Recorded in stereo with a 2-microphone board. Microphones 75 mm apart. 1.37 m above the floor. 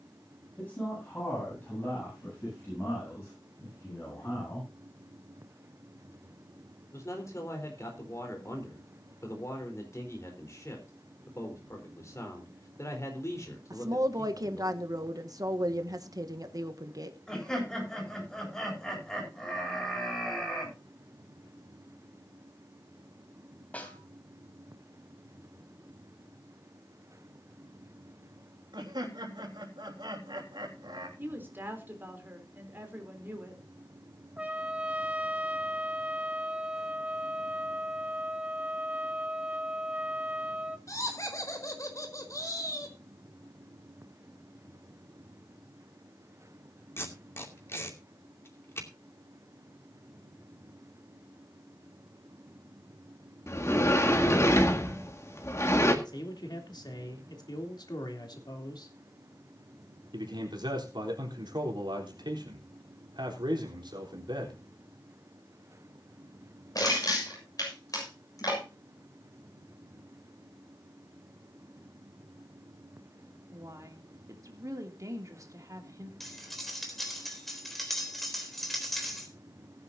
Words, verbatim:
It's not hard to laugh for fifty miles, if you know how. It was not until I had got the water under, for the water in the dinghy had been shipped, the boat was perfectly sound, that I had leisure to look. A small boy came down the road and saw William hesitating at the open gate. He was daft about her, and everyone knew it. Say what you have to say. It's the old story, I suppose. He became possessed by uncontrollable agitation, half raising himself in bed. Why, it's really dangerous to have him...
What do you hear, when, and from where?
0.6 s a man speaking: 20° left (ahead or behind), 8.5 m; by 4.7 s 40° left (ahead or behind), 10.5 m
6.9 s a man speaking: 40° left (ahead or behind), 4.5 m
13.7 s a woman speaking: 55° right (ahead or behind), 1.2 m
17.3 s laughter: 10° left (ahead or behind), 8.5 m
23.7 s a snare drum: 20° left (ahead or behind), 3 m
28.7 s laughter: 75° right (ahead or behind), 3.5 m
31.2 s a woman speaking: 25° right (ahead or behind), 3.5 m
34.4 s a trumpet: 15° right (ahead or behind), 0.9 m
40.9 s laughter: 45° left (ahead or behind), 4.5 m
47.0 s tape being pulled: 35° left (ahead or behind), 2.5 m
53.5 s a sliding door: 40° left (ahead or behind), 2.0 m
56.0 s a man speaking: 70° left (ahead or behind), 3 m
60.1 s a man speaking: 80° right, 3.5 m
66.8 s crushing: 55° left (ahead or behind), 7 m
73.5 s a woman speaking: 45° right (ahead or behind), 3 m
76.2 s cutlery clinking: centre (ahead or behind), 3.5 m